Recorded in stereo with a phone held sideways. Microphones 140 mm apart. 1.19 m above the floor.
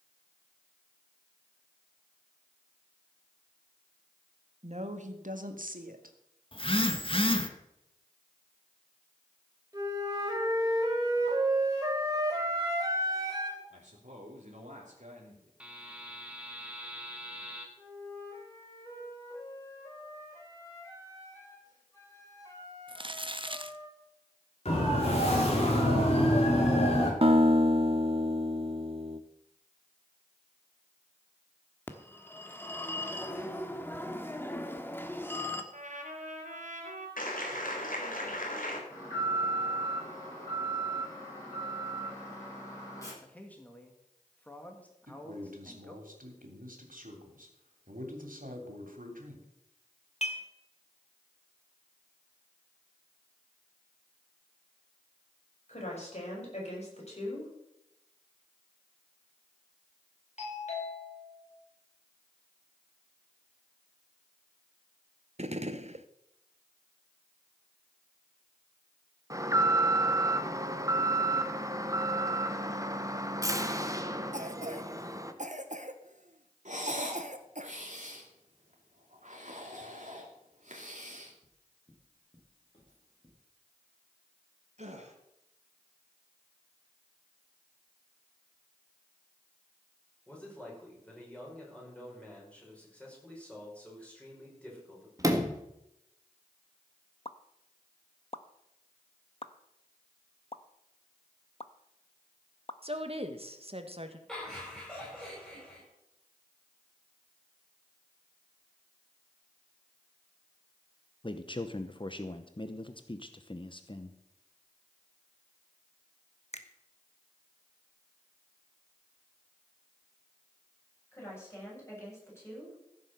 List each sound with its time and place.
4.6 s a woman speaking: 50° right (ahead or behind), 1.6 m; by 6.2 s 90° right, 2 m
6.5 s a phone buzzing: 40° left (ahead or behind), 1.2 m
9.7 s a flute: 20° right (ahead or behind), 3.5 m
13.7 s a man speaking: 60° right (ahead or behind), 3 m
15.6 s a buzzer: 10° right (ahead or behind), 2 m
17.8 s a flute: 20° left (ahead or behind), 5.5 m
22.9 s crumpling: 35° right (ahead or behind), 0.7 m
24.6 s a siren: 50° left (ahead or behind), 5 m; by 27.1 s 45° left (ahead or behind), 3.5 m
27.2 s a guitar: 45° right (ahead or behind), 0.8 m
31.9 s a phone ringing: 15° left (ahead or behind), 1.3 m
35.7 s a trumpet: 60° right (ahead or behind), 5 m
37.2 s a clap: 80° left, 3.5 m
38.9 s an alarm: 25° left (ahead or behind), 7.5 m
43.2 s a man speaking: 10° left (ahead or behind), 2.0 m
45.1 s a man speaking: 75° right (ahead or behind), 3.5 m
50.2 s dishes clattering: 50° left (ahead or behind), 2 m
55.7 s a woman speaking: 50° left (ahead or behind), 6 m
60.4 s a doorbell: 55° left (ahead or behind), 5.5 m
65.4 s a gunshot: 50° right (ahead or behind), 0.8 m
69.3 s an alarm: 25° right (ahead or behind), 1.0 m
74.3 s a cough: 60° right (ahead or behind), 0.9 m
76.7 s breathing: 60° right (ahead or behind), 3 m
81.4 s footsteps: 35° left (ahead or behind), 4.5 m; by 83.4 s 40° left (ahead or behind), 7.5 m
84.8 s a gasp: 55° right (ahead or behind), 2.5 m
90.3 s a man speaking: 10° left (ahead or behind), 5.5 m
95.2 s a sliding door: 25° right (ahead or behind), 1.8 m
97.2 s a pop: 45° left (ahead or behind), 0.7 m
102.8 s a woman speaking: 45° right (ahead or behind), 1.5 m
104.3 s laughter: 5° left (ahead or behind), 7 m
111.2 s a man speaking: 35° left (ahead or behind), 0.9 m
116.5 s a finger snap: 50° left (ahead or behind), 1.2 m
121.1 s a woman speaking: 20° left (ahead or behind), 8.5 m